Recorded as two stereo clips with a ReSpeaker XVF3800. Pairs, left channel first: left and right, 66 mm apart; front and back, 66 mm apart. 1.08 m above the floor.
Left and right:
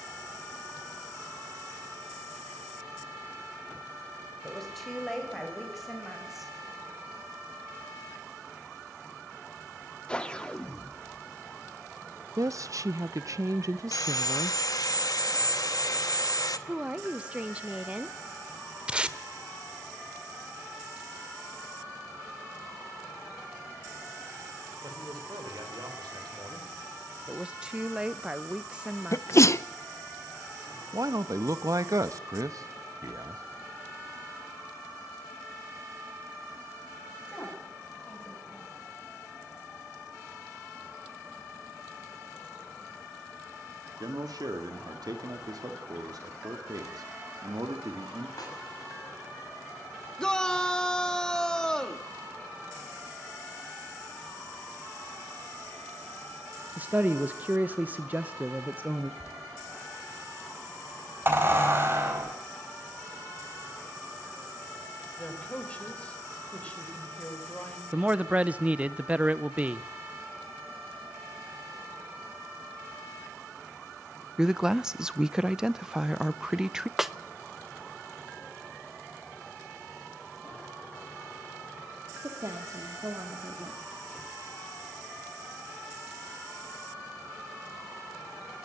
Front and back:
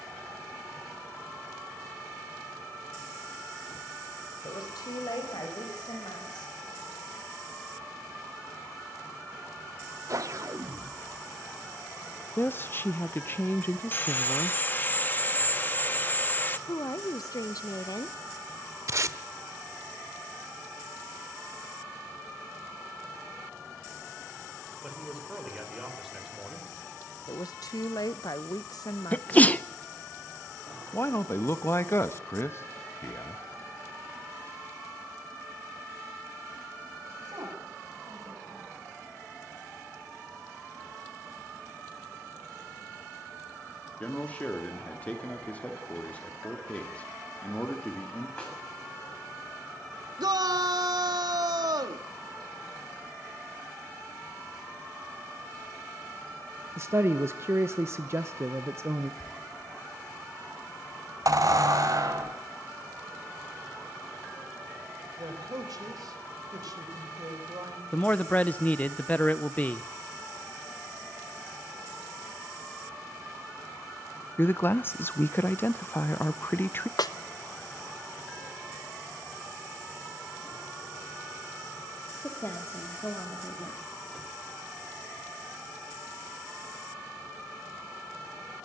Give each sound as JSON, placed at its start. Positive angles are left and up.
{"t": 4.4, "sound": "a woman speaking", "azimuth_deg": 5, "distance_m": 5.5}
{"t": 10.1, "sound": "a whoosh", "azimuth_deg": 160, "distance_m": 0.8}
{"t": 12.4, "sound": "a woman speaking", "azimuth_deg": -55, "distance_m": 0.6}
{"t": 13.9, "sound": "sawing", "azimuth_deg": 60, "distance_m": 1.2}
{"t": 16.7, "sound": "a woman speaking", "azimuth_deg": -20, "distance_m": 0.8}
{"t": 18.9, "sound": "tape being pulled", "azimuth_deg": -160, "distance_m": 1.0}
{"t": 24.8, "sound": "a man speaking", "azimuth_deg": -95, "distance_m": 4.0}
{"t": 27.3, "sound": "a woman speaking", "azimuth_deg": -15, "distance_m": 0.6}
{"t": 29.1, "sound": "a sneeze", "azimuth_deg": 60, "distance_m": 0.8}
{"t": 30.9, "sound": "a man speaking", "azimuth_deg": -55, "distance_m": 0.9}
{"t": 37.3, "sound": "a woman speaking", "azimuth_deg": 155, "distance_m": 7.5}
{"t": 44.0, "sound": "a man speaking", "azimuth_deg": -70, "distance_m": 1.9}
{"t": 48.4, "sound": "a snare drum", "azimuth_deg": 75, "distance_m": 7.0}
{"t": 50.2, "sound": "a shout", "azimuth_deg": 170, "distance_m": 1.6}
{"t": 56.8, "sound": "a man speaking", "azimuth_deg": -145, "distance_m": 0.9}
{"t": 59.2, "sound": "a squeak", "azimuth_deg": -145, "distance_m": 4.5}
{"t": 65.2, "sound": "a man speaking", "azimuth_deg": 160, "distance_m": 4.0}
{"t": 67.9, "sound": "a man speaking", "azimuth_deg": -40, "distance_m": 0.7}
{"t": 74.4, "sound": "a woman speaking", "azimuth_deg": -15, "distance_m": 0.6}
{"t": 77.0, "sound": "a snare drum", "azimuth_deg": -5, "distance_m": 0.9}
{"t": 82.2, "sound": "a woman speaking", "azimuth_deg": -55, "distance_m": 2.5}